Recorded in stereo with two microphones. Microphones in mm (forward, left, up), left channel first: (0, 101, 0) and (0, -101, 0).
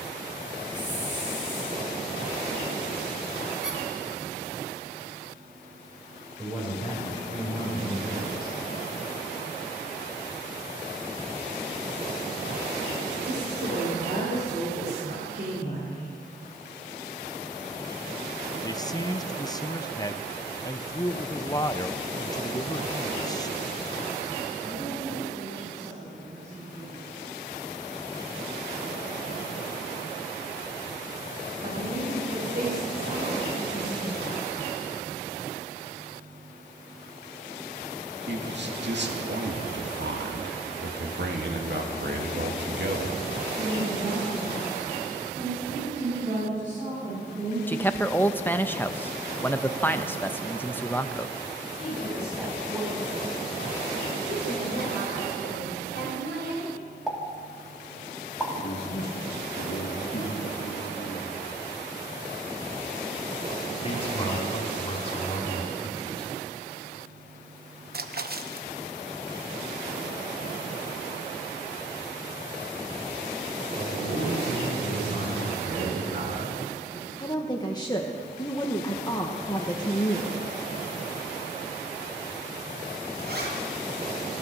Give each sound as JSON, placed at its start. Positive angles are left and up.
{"t": 0.7, "sound": "a hiss", "side_deg": -25, "distance_m": 5.0}
{"t": 3.6, "sound": "a squeak", "side_deg": -5, "distance_m": 1.8}
{"t": 6.4, "sound": "a man speaking", "side_deg": -25, "distance_m": 3.0}
{"t": 13.2, "sound": "a woman speaking", "side_deg": -65, "distance_m": 3.5}
{"t": 18.6, "sound": "a man speaking", "side_deg": 20, "distance_m": 0.6}
{"t": 24.6, "sound": "a woman speaking", "side_deg": -30, "distance_m": 7.5}
{"t": 31.6, "sound": "a woman speaking", "side_deg": -50, "distance_m": 6.0}
{"t": 38.3, "sound": "a man speaking", "side_deg": -70, "distance_m": 2.0}
{"t": 43.6, "sound": "a woman speaking", "side_deg": -45, "distance_m": 7.5}
{"t": 47.7, "sound": "a man speaking", "side_deg": 10, "distance_m": 0.8}
{"t": 51.8, "sound": "a woman speaking", "side_deg": -10, "distance_m": 6.0}
{"t": 54.3, "sound": "a woman speaking", "side_deg": -65, "distance_m": 5.0}
{"t": 57.1, "sound": "a pop", "side_deg": -5, "distance_m": 2.5}
{"t": 58.6, "sound": "a man speaking", "side_deg": 60, "distance_m": 2.0}
{"t": 63.8, "sound": "a man speaking", "side_deg": 30, "distance_m": 3.0}
{"t": 67.9, "sound": "a splash", "side_deg": -55, "distance_m": 0.8}
{"t": 73.8, "sound": "a man speaking", "side_deg": -60, "distance_m": 6.5}
{"t": 77.2, "sound": "a woman speaking", "side_deg": 20, "distance_m": 1.1}
{"t": 83.2, "sound": "a zipper", "side_deg": -60, "distance_m": 3.5}